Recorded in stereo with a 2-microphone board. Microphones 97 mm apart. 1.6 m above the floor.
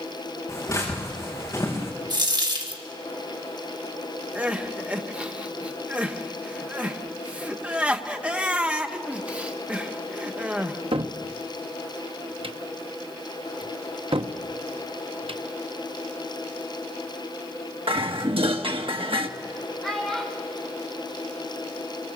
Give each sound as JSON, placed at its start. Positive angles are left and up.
{"t": 0.5, "sound": "footsteps", "side_deg": 30, "distance_m": 7.0}
{"t": 2.1, "sound": "a dropped coin", "side_deg": -50, "distance_m": 2.5}
{"t": 4.3, "sound": "crying", "side_deg": -15, "distance_m": 1.4}
{"t": 10.9, "sound": "a cupboard door", "side_deg": -70, "distance_m": 1.0}
{"t": 17.9, "sound": "dishes clattering", "side_deg": -65, "distance_m": 1.6}
{"t": 19.8, "sound": "a child speaking", "side_deg": 0, "distance_m": 9.0}